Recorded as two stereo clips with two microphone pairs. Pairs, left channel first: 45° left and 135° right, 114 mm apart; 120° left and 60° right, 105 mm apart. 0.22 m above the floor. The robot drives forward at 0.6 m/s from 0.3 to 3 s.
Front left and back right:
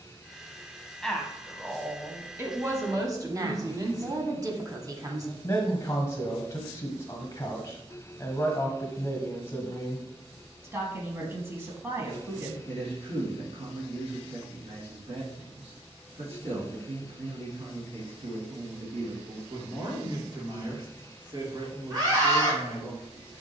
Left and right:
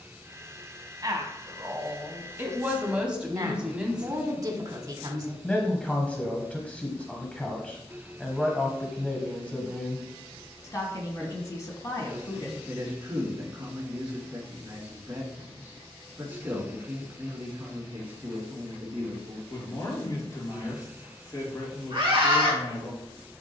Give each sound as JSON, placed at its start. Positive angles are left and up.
{"t": 1.0, "sound": "a woman speaking", "azimuth_deg": -40, "distance_m": 1.4}
{"t": 3.3, "sound": "a woman speaking", "azimuth_deg": -95, "distance_m": 1.4}
{"t": 5.4, "sound": "a man speaking", "azimuth_deg": 65, "distance_m": 1.3}
{"t": 10.6, "sound": "a woman speaking", "azimuth_deg": 165, "distance_m": 1.8}
{"t": 12.7, "sound": "a man speaking", "azimuth_deg": -130, "distance_m": 2.5}
{"t": 19.5, "sound": "a man speaking", "azimuth_deg": 180, "distance_m": 3.0}
{"t": 21.9, "sound": "a scream", "azimuth_deg": -90, "distance_m": 1.7}